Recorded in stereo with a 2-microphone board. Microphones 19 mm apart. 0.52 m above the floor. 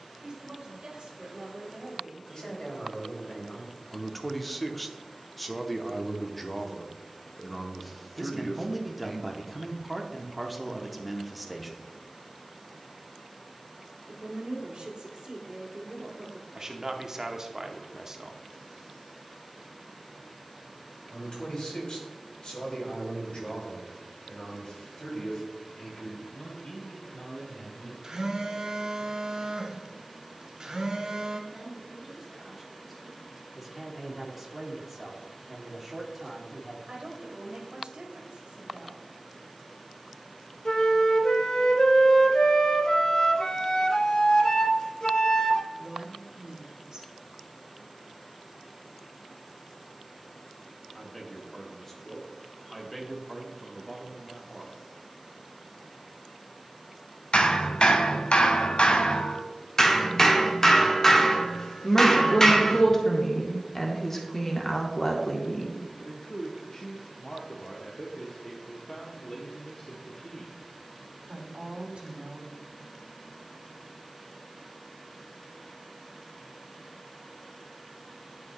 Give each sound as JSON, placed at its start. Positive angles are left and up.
{"t": 0.2, "sound": "a woman speaking", "side_deg": -60, "distance_m": 2.5}
{"t": 2.3, "sound": "a man speaking", "side_deg": 45, "distance_m": 2.5}
{"t": 3.9, "sound": "a man speaking", "side_deg": 5, "distance_m": 0.8}
{"t": 8.2, "sound": "a man speaking", "side_deg": 5, "distance_m": 0.7}
{"t": 14.1, "sound": "a woman speaking", "side_deg": -55, "distance_m": 2.0}
{"t": 16.6, "sound": "a man speaking", "side_deg": -25, "distance_m": 0.7}
{"t": 21.1, "sound": "a man speaking", "side_deg": 50, "distance_m": 2.5}
{"t": 26.3, "sound": "a man speaking", "side_deg": 60, "distance_m": 3.0}
{"t": 28.0, "sound": "a phone buzzing", "side_deg": -30, "distance_m": 0.8}
{"t": 31.5, "sound": "a woman speaking", "side_deg": 0, "distance_m": 3.0}
{"t": 33.5, "sound": "a man speaking", "side_deg": -5, "distance_m": 1.4}
{"t": 36.9, "sound": "a woman speaking", "side_deg": -65, "distance_m": 1.8}
{"t": 40.6, "sound": "a flute", "side_deg": 40, "distance_m": 0.7}
{"t": 45.7, "sound": "a woman speaking", "side_deg": -35, "distance_m": 1.5}
{"t": 51.0, "sound": "a man speaking", "side_deg": 15, "distance_m": 1.2}
{"t": 57.3, "sound": "hammering", "side_deg": 65, "distance_m": 0.6}
{"t": 59.8, "sound": "hammering", "side_deg": 30, "distance_m": 0.8}
{"t": 61.8, "sound": "a woman speaking", "side_deg": 25, "distance_m": 1.0}
{"t": 66.0, "sound": "a man speaking", "side_deg": 35, "distance_m": 0.8}
{"t": 71.2, "sound": "a woman speaking", "side_deg": -65, "distance_m": 2.5}